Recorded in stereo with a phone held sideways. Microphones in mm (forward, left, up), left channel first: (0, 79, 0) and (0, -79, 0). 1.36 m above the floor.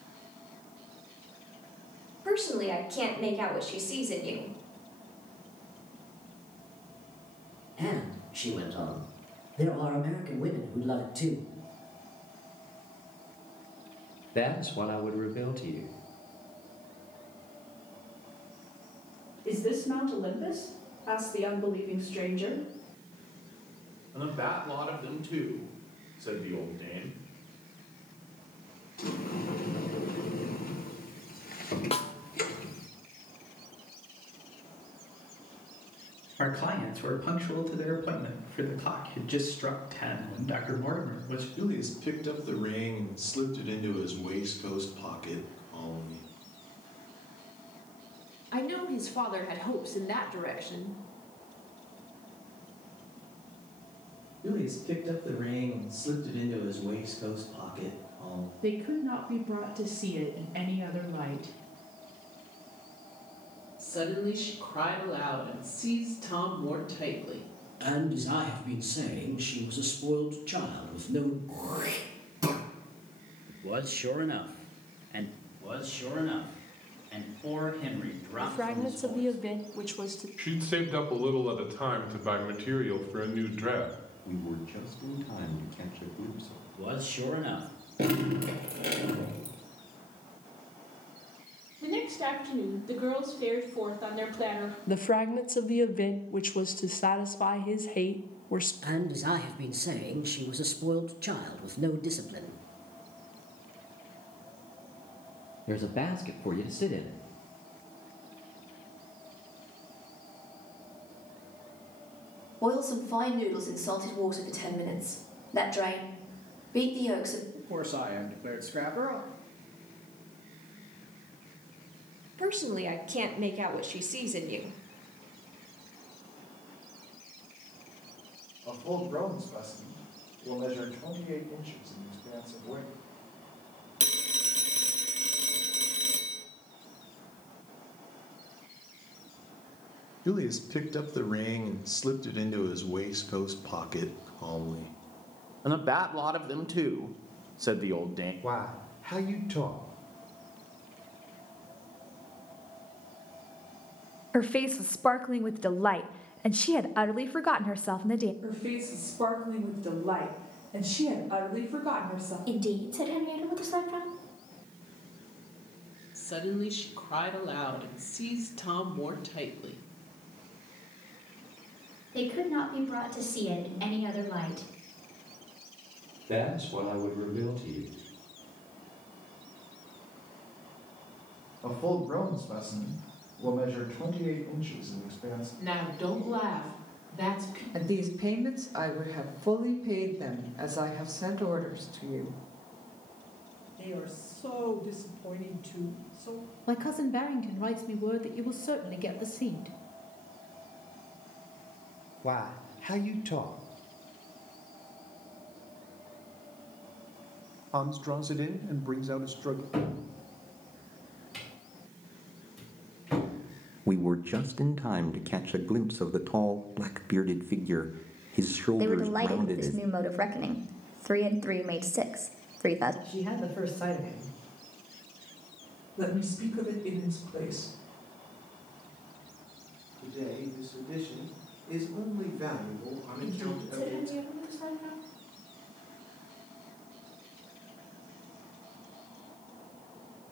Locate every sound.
2.2 s a woman speaking: centre (ahead or behind), 4.5 m
7.8 s a man speaking: centre (ahead or behind), 5 m
14.3 s a man speaking: 65° left (ahead or behind), 1.5 m
19.4 s a woman speaking: 20° left (ahead or behind), 3.5 m
24.1 s a man speaking: 25° right (ahead or behind), 3.5 m
29.0 s a sliding door: 70° left (ahead or behind), 0.8 m
31.9 s a snare drum: 40° left (ahead or behind), 0.7 m
36.4 s a man speaking: 60° left (ahead or behind), 3 m
41.6 s a man speaking: 40° left (ahead or behind), 2.5 m
48.5 s a woman speaking: 85° left, 1.7 m
54.4 s a man speaking: 20° right (ahead or behind), 3.5 m
58.6 s a woman speaking: 85° right, 1.4 m
63.8 s a woman speaking: 25° left (ahead or behind), 2.5 m
67.8 s a man speaking: 75° right (ahead or behind), 2 m
71.5 s throat clearing: 20° right (ahead or behind), 4.5 m
73.5 s a man speaking: 75° right (ahead or behind), 0.7 m
75.5 s a man speaking: 5° right (ahead or behind), 3.5 m
78.4 s a woman speaking: centre (ahead or behind), 0.7 m
80.4 s a man speaking: 10° right (ahead or behind), 1.7 m
84.2 s a man speaking: 70° left (ahead or behind), 1.9 m
86.6 s a man speaking: 60° right (ahead or behind), 1.4 m
88.0 s dripping: 75° right (ahead or behind), 2 m
91.8 s a woman speaking: 25° right (ahead or behind), 3.5 m
94.9 s a woman speaking: 60° left (ahead or behind), 0.6 m
98.8 s a man speaking: 85° right, 0.8 m
105.7 s a man speaking: 55° left (ahead or behind), 0.7 m
112.6 s a woman speaking: 20° left (ahead or behind), 2.5 m
117.5 s a man speaking: 65° right (ahead or behind), 1.0 m
122.4 s a woman speaking: 55° right (ahead or behind), 1.0 m
128.7 s a man speaking: 5° right (ahead or behind), 4.5 m
134.0 s a phone ringing: 50° right (ahead or behind), 0.7 m
140.2 s a man speaking: 25° left (ahead or behind), 0.8 m
145.7 s a man speaking: 25° right (ahead or behind), 0.6 m
148.4 s a man speaking: 10° left (ahead or behind), 1.1 m
154.3 s a woman speaking: 10° left (ahead or behind), 0.5 m
158.4 s a woman speaking: 35° right (ahead or behind), 2.5 m
162.5 s a woman speaking: 30° right (ahead or behind), 2 m
166.2 s a woman speaking: 40° left (ahead or behind), 1.2 m
172.1 s a woman speaking: 25° left (ahead or behind), 4.5 m
176.3 s a man speaking: 45° right (ahead or behind), 2.5 m
181.6 s a man speaking: 10° left (ahead or behind), 2 m
185.6 s a woman speaking: 5° right (ahead or behind), 5.5 m
187.7 s a woman speaking: 25° right (ahead or behind), 1.4 m
193.8 s a woman speaking: 50° left (ahead or behind), 2 m
196.7 s a woman speaking: 60° left (ahead or behind), 1.2 m
202.2 s a man speaking: 55° left (ahead or behind), 0.9 m
207.7 s a man speaking: 25° right (ahead or behind), 0.8 m
209.7 s a cupboard door: centre (ahead or behind), 4 m
213.9 s a man speaking: 15° right (ahead or behind), 0.5 m
218.8 s a woman speaking: 20° right (ahead or behind), 0.7 m
223.0 s a man speaking: 10° left (ahead or behind), 2.5 m
226.0 s a woman speaking: 15° left (ahead or behind), 4.5 m
230.0 s a man speaking: 10° right (ahead or behind), 4.5 m
233.2 s a woman speaking: 10° left (ahead or behind), 4.5 m